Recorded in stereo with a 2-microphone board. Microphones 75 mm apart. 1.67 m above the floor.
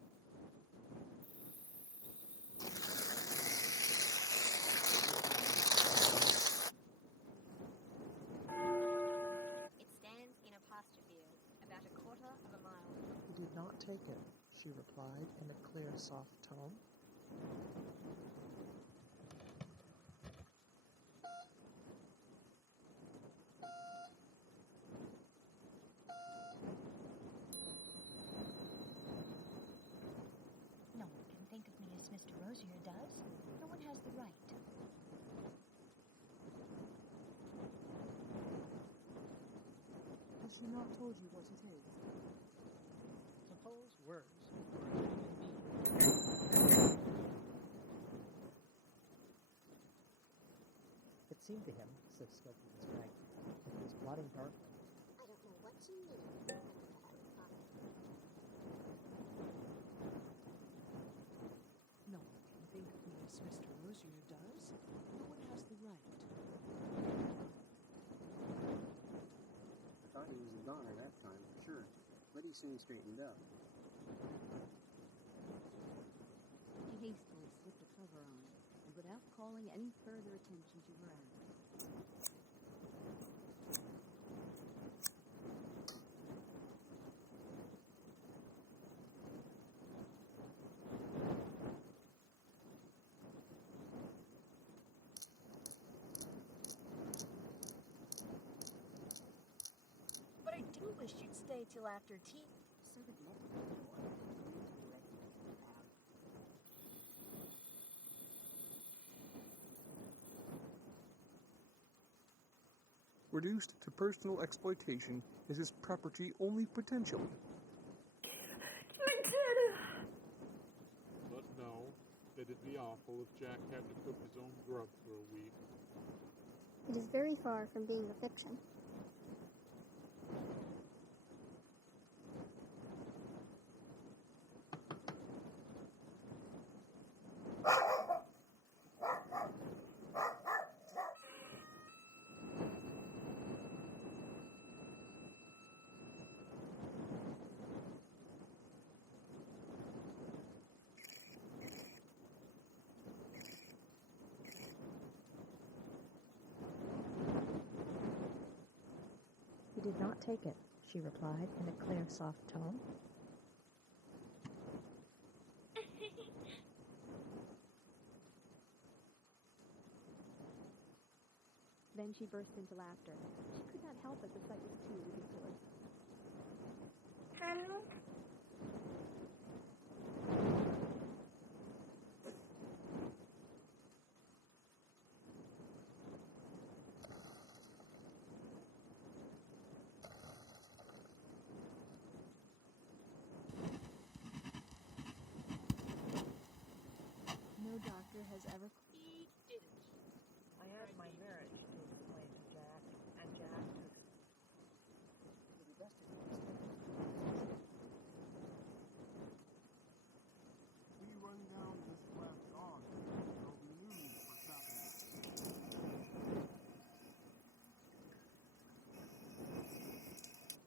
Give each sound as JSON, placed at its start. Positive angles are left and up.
{"t": 1.2, "sound": "keys jangling", "side_deg": -20}
{"t": 2.6, "sound": "tearing paper", "side_deg": 55}
{"t": 5.7, "sound": "a camera shutter", "side_deg": -80}
{"t": 8.5, "sound": "a bell", "side_deg": 25}
{"t": 9.8, "sound": "a woman speaking", "side_deg": -15}
{"t": 13.3, "sound": "a woman speaking", "side_deg": -70}
{"t": 18.9, "sound": "a cupboard door", "side_deg": 15}
{"t": 21.2, "sound": "a doorbell", "side_deg": -85}
{"t": 27.5, "sound": "a chime", "side_deg": 25}
{"t": 30.9, "sound": "a woman speaking", "side_deg": -15}
{"t": 40.4, "sound": "a woman speaking", "side_deg": -65}
{"t": 43.5, "sound": "a man speaking", "side_deg": 15}
{"t": 45.9, "sound": "a bicycle bell", "side_deg": 50}
{"t": 51.3, "sound": "a man speaking", "side_deg": -55}
{"t": 55.2, "sound": "a woman speaking", "side_deg": 80}
{"t": 56.5, "sound": "a man speaking", "side_deg": -35}
{"t": 62.1, "sound": "a woman speaking", "side_deg": -5}
{"t": 70.0, "sound": "a man speaking", "side_deg": -70}
{"t": 76.9, "sound": "a woman speaking", "side_deg": 10}
{"t": 81.8, "sound": "scissors", "side_deg": 45}
{"t": 85.9, "sound": "a snare drum", "side_deg": 65}
{"t": 95.2, "sound": "dripping", "side_deg": -70}
{"t": 100.5, "sound": "a woman speaking", "side_deg": 0}
{"t": 102.8, "sound": "a woman speaking", "side_deg": -75}
{"t": 106.7, "sound": "keys jangling", "side_deg": -15}
{"t": 113.3, "sound": "a man speaking", "side_deg": -50}
{"t": 118.2, "sound": "a sneeze", "side_deg": -30}
{"t": 121.3, "sound": "a man speaking", "side_deg": -10}
{"t": 126.9, "sound": "a woman speaking", "side_deg": -50}
{"t": 134.7, "sound": "knocking", "side_deg": 75}
{"t": 137.6, "sound": "a dog barking", "side_deg": 55}
{"t": 141.1, "sound": "a violin", "side_deg": -35}
{"t": 151.0, "sound": "a camera shutter", "side_deg": 45}
{"t": 159.8, "sound": "a woman speaking", "side_deg": 50}
{"t": 164.4, "sound": "a thud", "side_deg": 10}
{"t": 165.8, "sound": "a giggle", "side_deg": -20}
{"t": 171.9, "sound": "a woman speaking", "side_deg": 20}
{"t": 177.3, "sound": "a child speaking", "side_deg": -30}
{"t": 182.2, "sound": "a whoosh", "side_deg": -45}
{"t": 187.0, "sound": "an explosion", "side_deg": -80}
{"t": 193.5, "sound": "writing", "side_deg": 0}
{"t": 197.6, "sound": "a woman speaking", "side_deg": -55}
{"t": 198.9, "sound": "a woman speaking", "side_deg": -10}
{"t": 200.6, "sound": "a woman speaking", "side_deg": 25}
{"t": 205.5, "sound": "a man speaking", "side_deg": -70}
{"t": 210.9, "sound": "a man speaking", "side_deg": 55}
{"t": 213.9, "sound": "a running tap", "side_deg": 55}